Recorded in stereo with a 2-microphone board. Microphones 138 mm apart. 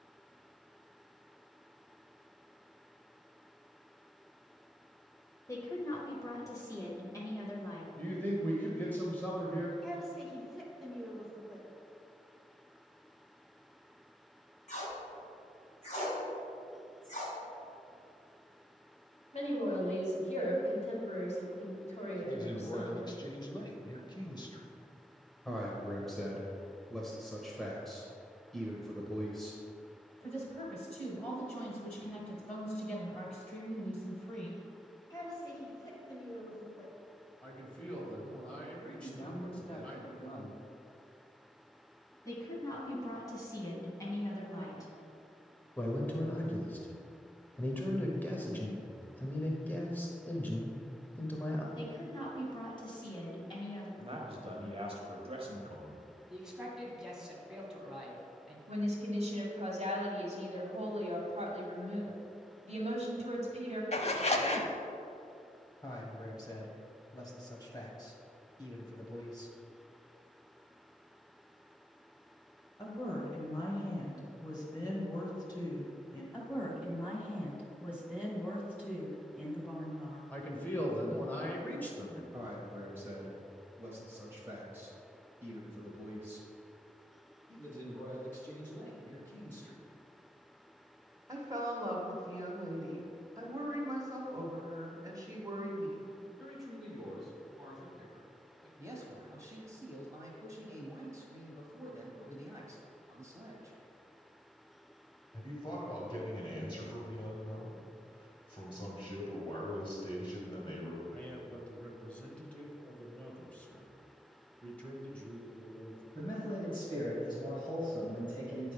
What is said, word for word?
They could not be brought to see it in any other light. Do you think we could get some summer beer? I was thinking flip the noodle with the whip. Pennyroyal made secure, contemporaries in Victoria He's in Royal Sun. Exchange Lane near King Street. Hi, Graham said, less to such facts, even for the police. For this purpose, too, all the joints which connect its bones together are extremely loose and free. I was thinking flip the noodle with the whip. I can feel that when I reach downward step I begun. They could not be brought to see it in any other light. So I went to an oculist, and he turned a gas engine, I mean a gas engine, into my eye. They could not be brought to see it in any other. When that was done, he asked for a dressing cone. The expected guests had failed to arrive, and when this condition of causality is either wholly or partly removed, the emotion towards Peter. Hi, Graham said, less to such facts, even for the police. A bird in my hand was then worth two. In a bird in my hand was then worth two in the barn lot. I can feel them when I reach them. And I, Graham said, less to such facts, even for the police. He lives in Royal Exchange Lane near King Street. I fell in love with a young lady. I worried myself over her, and she worried me. Very truly yours, Martha Pickard. Yesterday, she sealed by pushing a white screen before them over the ice on the sledge. Have you thought about getting an answer from the unknown? From some ship or wireless station that may... I am but the representative of another soul. Return the dream to earth. The methylated spirit is more wholesome when taken into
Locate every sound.
5.5 s a woman speaking: 20° left (ahead or behind), 0.9 m
8.0 s a man speaking: 15° left (ahead or behind), 1.0 m
9.8 s a woman speaking: centre (ahead or behind), 1.6 m
14.7 s tape being pulled: 55° left (ahead or behind), 2 m
19.3 s a woman speaking: 50° left (ahead or behind), 1.8 m
22.1 s a man speaking: 30° left (ahead or behind), 1.0 m
25.4 s a man speaking: centre (ahead or behind), 1.0 m
30.2 s a woman speaking: 15° left (ahead or behind), 1.3 m
35.1 s a woman speaking: 25° left (ahead or behind), 1.3 m
37.4 s a man speaking: 10° left (ahead or behind), 1.8 m
39.0 s a man speaking: 40° left (ahead or behind), 1.8 m
42.2 s a woman speaking: 25° left (ahead or behind), 2 m
45.8 s a man speaking: 15° left (ahead or behind), 1.0 m
51.8 s a woman speaking: 35° left (ahead or behind), 1.9 m
54.0 s a man speaking: 40° right (ahead or behind), 1.2 m
56.3 s a man speaking: 5° right (ahead or behind), 1.8 m
58.7 s a woman speaking: 50° right (ahead or behind), 1.6 m
63.9 s a zipper: 50° left (ahead or behind), 0.6 m
65.8 s a man speaking: 25° left (ahead or behind), 1.4 m
72.8 s a woman speaking: 30° left (ahead or behind), 1.3 m
76.3 s a woman speaking: 10° left (ahead or behind), 1.2 m
80.3 s a man speaking: 10° left (ahead or behind), 1.1 m
82.3 s a man speaking: 15° right (ahead or behind), 1.2 m
87.5 s a man speaking: 15° left (ahead or behind), 2.5 m
91.3 s a woman speaking: 25° right (ahead or behind), 1.1 m
96.4 s a man speaking: centre (ahead or behind), 2.5 m
98.8 s a man speaking: 20° right (ahead or behind), 1.4 m
105.3 s a man speaking: 30° left (ahead or behind), 2 m
111.1 s a man speaking: 10° left (ahead or behind), 1.3 m
116.2 s a man speaking: 35° left (ahead or behind), 1.9 m